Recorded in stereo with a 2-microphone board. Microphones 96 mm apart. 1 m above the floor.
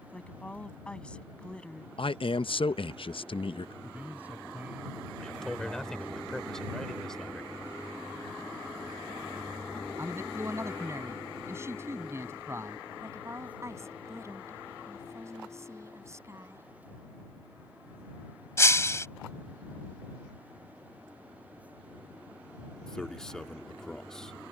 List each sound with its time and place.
0.1 s a woman speaking: 10° left (ahead or behind)
2.0 s a man speaking: 65° left (ahead or behind)
3.8 s a man speaking: 15° right (ahead or behind)
5.2 s a man speaking: 5° left (ahead or behind)
10.0 s a man speaking: 25° right (ahead or behind)
13.0 s a woman speaking: 30° right (ahead or behind)
18.6 s breaking glass: 30° left (ahead or behind)
22.9 s a man speaking: 5° left (ahead or behind)